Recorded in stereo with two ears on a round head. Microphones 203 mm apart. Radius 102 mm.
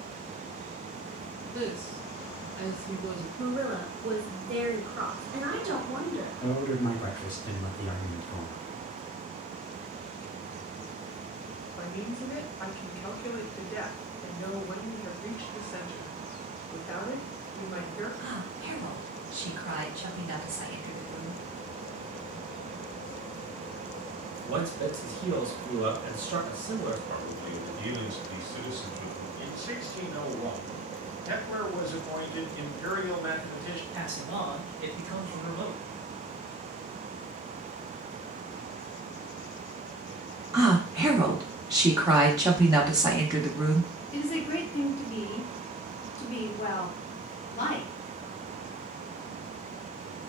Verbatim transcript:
this as he was. Marilla was very cross, and I don't wonder. I ordered my breakfast and let the argument go on. By means of it, I can calculate the depth and know when we have reached the center. Without it, we might hear. Ah, Harold, she cried, jumping up as I entered the room. Once Betsy's heels flew up and struck a similar part. Probably the dealings of these citizens with them. In sixteen oh one, Kepler was appointed imperial mathematician. Passing on, it becomes remote. Ah, Harold, she cried, jumping up as I entered the room. It is a great thing to be, to be, well, liked.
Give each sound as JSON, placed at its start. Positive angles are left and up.
{"t": 1.5, "sound": "a woman speaking", "side_deg": -50, "distance_m": 1.8}
{"t": 3.4, "sound": "a woman speaking", "side_deg": -50, "distance_m": 1.9}
{"t": 6.4, "sound": "a man speaking", "side_deg": 20, "distance_m": 1.1}
{"t": 11.8, "sound": "a woman speaking", "side_deg": 15, "distance_m": 1.2}
{"t": 18.2, "sound": "a woman speaking", "side_deg": -55, "distance_m": 2.5}
{"t": 24.4, "sound": "a man speaking", "side_deg": -55, "distance_m": 1.5}
{"t": 27.1, "sound": "a man speaking", "side_deg": -55, "distance_m": 2.5}
{"t": 29.4, "sound": "a man speaking", "side_deg": -25, "distance_m": 1.7}
{"t": 33.9, "sound": "a man speaking", "side_deg": -55, "distance_m": 1.2}
{"t": 40.5, "sound": "a woman speaking", "side_deg": -15, "distance_m": 0.7}
{"t": 44.1, "sound": "a woman speaking", "side_deg": 35, "distance_m": 1.0}